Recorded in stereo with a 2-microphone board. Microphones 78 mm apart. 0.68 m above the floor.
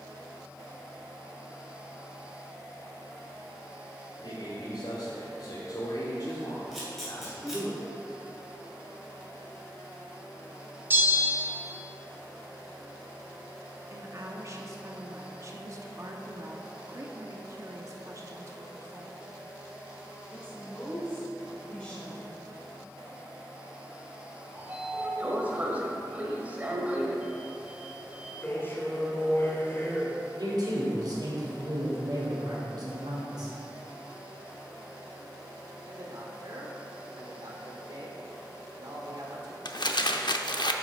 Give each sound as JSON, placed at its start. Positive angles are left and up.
{"t": 4.2, "sound": "a man speaking", "side_deg": 75, "distance_m": 2.5}
{"t": 6.7, "sound": "a camera shutter", "side_deg": 0, "distance_m": 3.0}
{"t": 10.9, "sound": "a bell", "side_deg": -30, "distance_m": 1.2}
{"t": 13.9, "sound": "a woman speaking", "side_deg": -40, "distance_m": 0.9}
{"t": 20.3, "sound": "a woman speaking", "side_deg": 15, "distance_m": 3.0}
{"t": 24.6, "sound": "a sliding door", "side_deg": -20, "distance_m": 1.3}
{"t": 28.4, "sound": "a man speaking", "side_deg": 30, "distance_m": 2.5}
{"t": 30.4, "sound": "a man speaking", "side_deg": -60, "distance_m": 3.0}
{"t": 35.9, "sound": "a man speaking", "side_deg": -65, "distance_m": 1.9}
{"t": 39.6, "sound": "crumpling", "side_deg": 70, "distance_m": 0.6}